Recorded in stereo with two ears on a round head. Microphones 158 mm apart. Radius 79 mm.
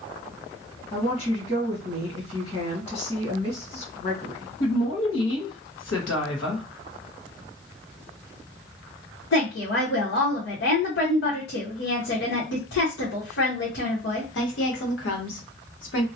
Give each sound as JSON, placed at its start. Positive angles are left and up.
{"t": 0.9, "sound": "a woman speaking", "side_deg": 35, "distance_m": 1.6}
{"t": 4.6, "sound": "a woman speaking", "side_deg": 85, "distance_m": 1.6}
{"t": 9.3, "sound": "a woman speaking", "side_deg": 75, "distance_m": 1.3}
{"t": 14.3, "sound": "a woman speaking", "side_deg": 80, "distance_m": 1.7}